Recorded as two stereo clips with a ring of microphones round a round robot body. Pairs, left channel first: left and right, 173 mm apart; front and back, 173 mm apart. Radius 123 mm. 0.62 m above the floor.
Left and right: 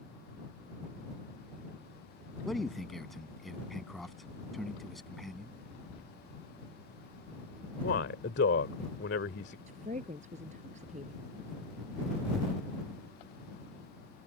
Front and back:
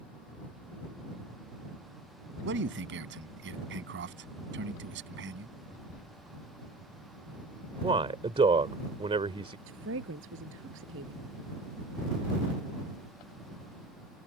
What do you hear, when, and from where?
2.5 s a man speaking: straight behind
7.8 s a man speaking: 125° left
9.7 s a woman speaking: 155° right